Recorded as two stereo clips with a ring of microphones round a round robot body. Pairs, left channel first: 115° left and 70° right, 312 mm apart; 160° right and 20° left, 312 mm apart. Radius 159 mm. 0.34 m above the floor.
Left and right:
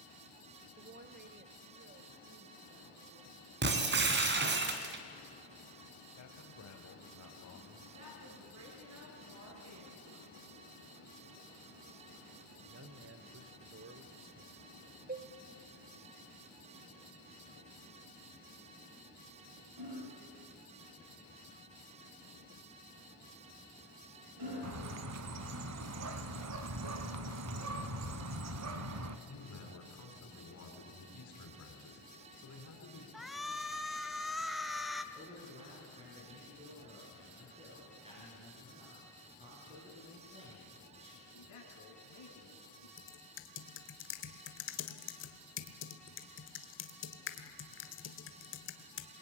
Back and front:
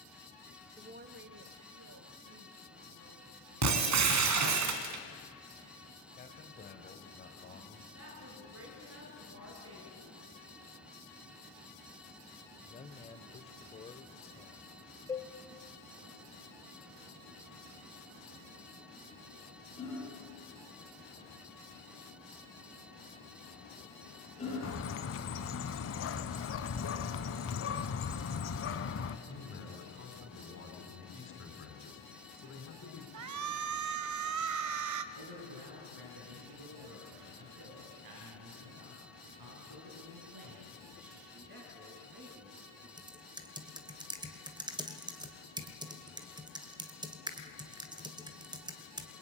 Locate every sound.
0.8 s a woman speaking: 35° right, 1.0 m; by 4.6 s straight ahead, 4 m
3.6 s breaking glass: 10° right, 2.5 m
6.2 s a man speaking: 140° left, 2 m
7.9 s a woman speaking: 25° right, 7.5 m
12.6 s a man speaking: 95° right, 1.2 m
15.1 s a cowbell: 90° right, 1.3 m
19.8 s hammering: 85° right, 8.5 m
24.6 s a bird: 105° right, 1.5 m
29.3 s a man speaking: 150° left, 4.5 m
33.1 s a shout: 20° left, 1.7 m
35.1 s a man speaking: 5° left, 6.5 m
41.3 s a man speaking: 80° left, 5.5 m
43.0 s typing on a keyboard: 90° left, 1.8 m